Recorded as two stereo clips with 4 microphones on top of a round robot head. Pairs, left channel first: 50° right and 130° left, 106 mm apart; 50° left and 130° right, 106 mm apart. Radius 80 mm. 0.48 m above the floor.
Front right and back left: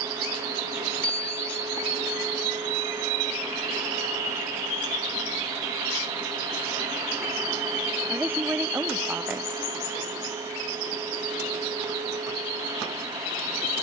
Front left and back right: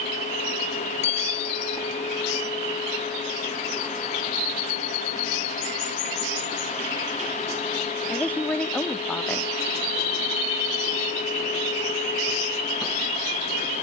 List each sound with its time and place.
1.0 s a bicycle bell: 30° left, 3.5 m
8.1 s a woman speaking: 100° left, 0.7 m